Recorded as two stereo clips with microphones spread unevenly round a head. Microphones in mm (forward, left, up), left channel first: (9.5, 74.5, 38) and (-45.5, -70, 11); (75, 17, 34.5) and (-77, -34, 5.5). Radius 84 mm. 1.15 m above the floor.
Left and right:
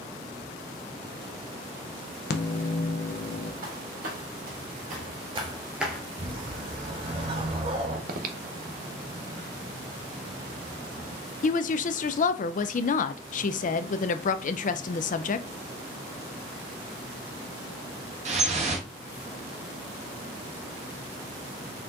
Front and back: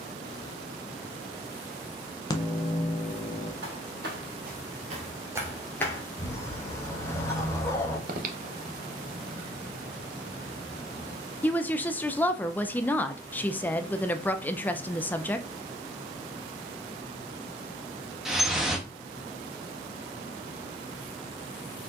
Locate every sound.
2.3 s a microwave: 85° left, 0.6 m
3.6 s footsteps: 140° right, 2.5 m; by 6.0 s 5° left, 1.3 m
6.2 s a whoosh: 50° right, 1.0 m
8.1 s breathing: 135° right, 0.8 m
11.4 s a woman speaking: 105° left, 0.5 m
18.2 s dripping: 80° right, 1.1 m